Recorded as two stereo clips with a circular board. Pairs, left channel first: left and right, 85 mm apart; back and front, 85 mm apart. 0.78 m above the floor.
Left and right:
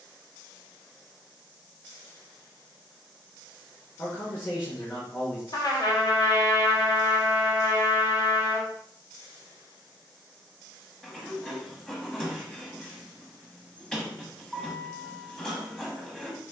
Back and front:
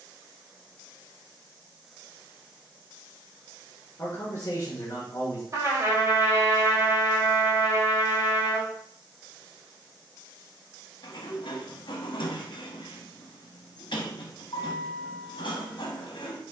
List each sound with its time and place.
4.0 s a man speaking: 135° left, 1.1 m
5.5 s a trumpet: 55° left, 1.6 m
11.0 s a sliding door: 170° left, 0.8 m